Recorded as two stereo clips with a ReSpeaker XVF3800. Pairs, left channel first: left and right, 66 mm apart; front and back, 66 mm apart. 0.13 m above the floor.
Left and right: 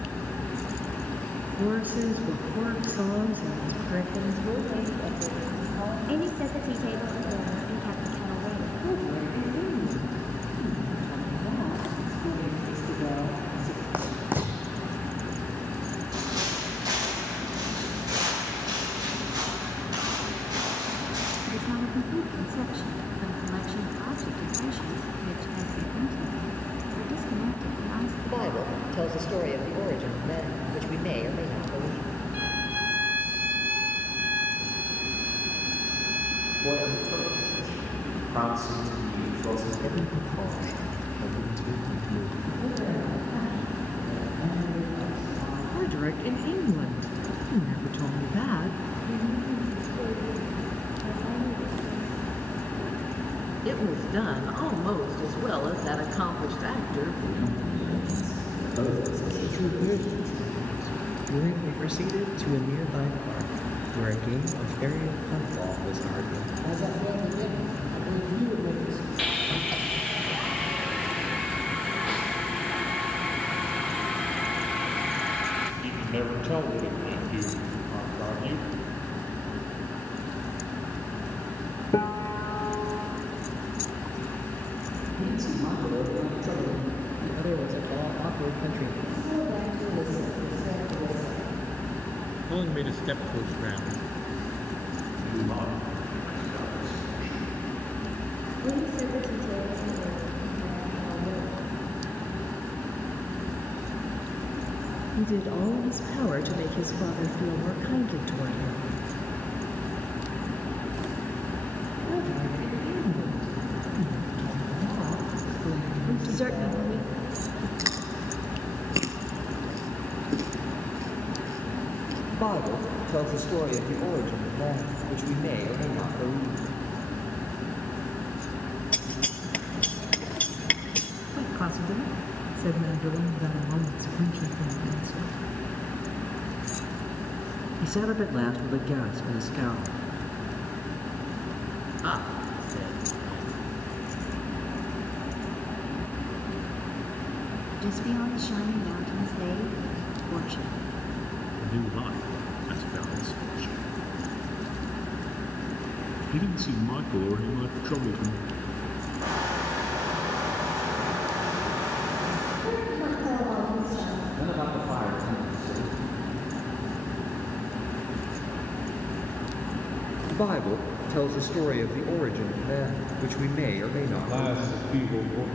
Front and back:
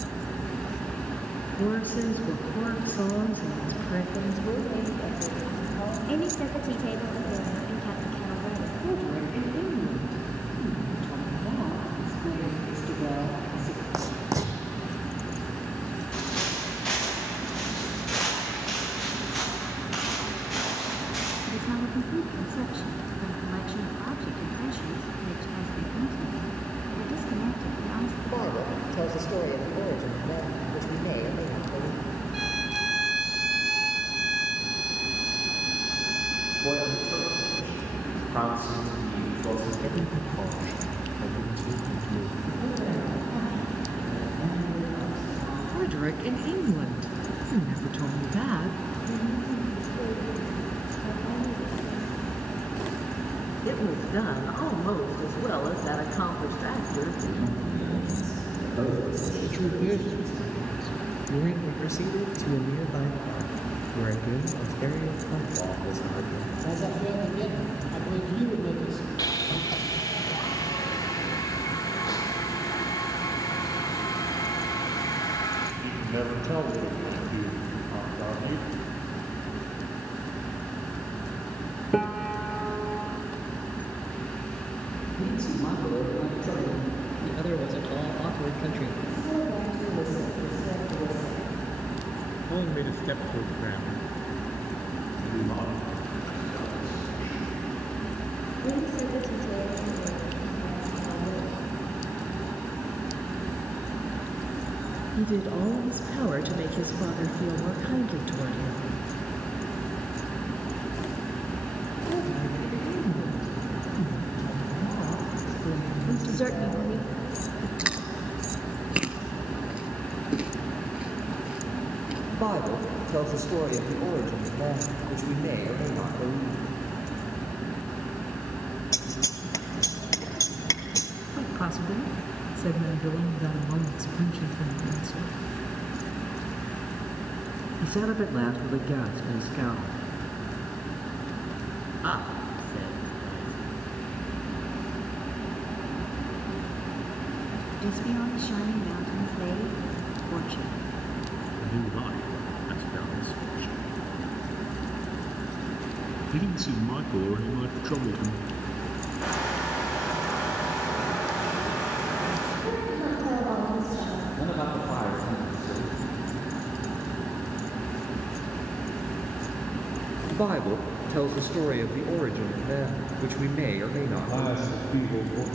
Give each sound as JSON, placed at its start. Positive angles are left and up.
{"t": 1.3, "sound": "a woman speaking", "azimuth_deg": -45, "distance_m": 2.0}
{"t": 4.1, "sound": "a woman speaking", "azimuth_deg": -40, "distance_m": 4.5}
{"t": 6.1, "sound": "a woman speaking", "azimuth_deg": -50, "distance_m": 1.2}
{"t": 8.8, "sound": "a woman speaking", "azimuth_deg": 105, "distance_m": 3.0}
{"t": 13.9, "sound": "writing", "azimuth_deg": -150, "distance_m": 2.0}
{"t": 16.1, "sound": "footsteps", "azimuth_deg": -75, "distance_m": 8.5}
{"t": 21.5, "sound": "a woman speaking", "azimuth_deg": -135, "distance_m": 1.6}
{"t": 28.2, "sound": "a woman speaking", "azimuth_deg": 15, "distance_m": 3.0}
{"t": 32.3, "sound": "a violin", "azimuth_deg": -105, "distance_m": 0.6}
{"t": 36.6, "sound": "a man speaking", "azimuth_deg": -125, "distance_m": 8.5}
{"t": 39.8, "sound": "a man speaking", "azimuth_deg": 125, "distance_m": 3.5}
{"t": 42.5, "sound": "a man speaking", "azimuth_deg": -165, "distance_m": 7.5}
{"t": 45.7, "sound": "a woman speaking", "azimuth_deg": 125, "distance_m": 1.2}
{"t": 49.0, "sound": "a woman speaking", "azimuth_deg": -25, "distance_m": 4.0}
{"t": 53.6, "sound": "a woman speaking", "azimuth_deg": -15, "distance_m": 1.4}
{"t": 57.2, "sound": "a man speaking", "azimuth_deg": 135, "distance_m": 7.5}
{"t": 59.4, "sound": "a man speaking", "azimuth_deg": 85, "distance_m": 2.0}
{"t": 61.6, "sound": "a man speaking", "azimuth_deg": -15, "distance_m": 2.0}
{"t": 66.6, "sound": "a man speaking", "azimuth_deg": -85, "distance_m": 4.5}
{"t": 69.2, "sound": "sawing", "azimuth_deg": 0, "distance_m": 2.0}
{"t": 75.8, "sound": "a man speaking", "azimuth_deg": -160, "distance_m": 4.0}
{"t": 81.9, "sound": "a piano", "azimuth_deg": 95, "distance_m": 1.6}
{"t": 85.2, "sound": "a man speaking", "azimuth_deg": -75, "distance_m": 7.5}
{"t": 87.2, "sound": "a man speaking", "azimuth_deg": -90, "distance_m": 2.0}
{"t": 89.0, "sound": "a woman speaking", "azimuth_deg": -90, "distance_m": 4.5}
{"t": 92.5, "sound": "a man speaking", "azimuth_deg": 5, "distance_m": 1.3}
{"t": 95.1, "sound": "a man speaking", "azimuth_deg": -60, "distance_m": 9.5}
{"t": 98.6, "sound": "a woman speaking", "azimuth_deg": -15, "distance_m": 6.0}
{"t": 105.2, "sound": "a woman speaking", "azimuth_deg": 130, "distance_m": 1.8}
{"t": 112.1, "sound": "a woman speaking", "azimuth_deg": -30, "distance_m": 4.0}
{"t": 116.1, "sound": "a woman speaking", "azimuth_deg": -40, "distance_m": 1.1}
{"t": 117.8, "sound": "chewing", "azimuth_deg": -110, "distance_m": 0.7}
{"t": 122.3, "sound": "a woman speaking", "azimuth_deg": 145, "distance_m": 3.0}
{"t": 128.9, "sound": "scissors", "azimuth_deg": 20, "distance_m": 0.7}
{"t": 131.4, "sound": "a woman speaking", "azimuth_deg": -120, "distance_m": 1.4}
{"t": 137.8, "sound": "a man speaking", "azimuth_deg": -155, "distance_m": 1.4}
{"t": 142.0, "sound": "a woman speaking", "azimuth_deg": -135, "distance_m": 1.5}
{"t": 147.8, "sound": "a woman speaking", "azimuth_deg": 30, "distance_m": 1.3}
{"t": 151.6, "sound": "a man speaking", "azimuth_deg": 35, "distance_m": 1.3}
{"t": 156.3, "sound": "a man speaking", "azimuth_deg": 115, "distance_m": 1.2}
{"t": 159.2, "sound": "crushing", "azimuth_deg": -100, "distance_m": 8.0}
{"t": 162.6, "sound": "a woman speaking", "azimuth_deg": -150, "distance_m": 6.0}
{"t": 164.4, "sound": "a man speaking", "azimuth_deg": -55, "distance_m": 3.5}
{"t": 170.3, "sound": "a woman speaking", "azimuth_deg": 135, "distance_m": 1.8}
{"t": 174.1, "sound": "a man speaking", "azimuth_deg": -20, "distance_m": 2.5}